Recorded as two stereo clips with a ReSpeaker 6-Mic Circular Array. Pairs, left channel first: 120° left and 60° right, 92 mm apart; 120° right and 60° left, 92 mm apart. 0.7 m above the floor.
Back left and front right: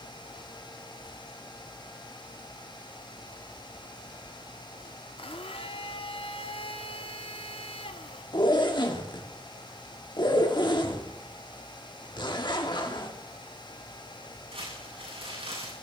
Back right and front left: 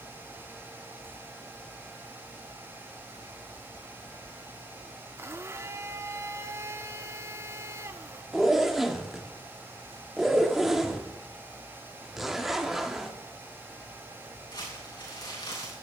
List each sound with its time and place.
5.2 s a blender: 120° left, 1.1 m
8.3 s a zipper: 145° left, 1.9 m
14.5 s crumpling: 80° right, 8 m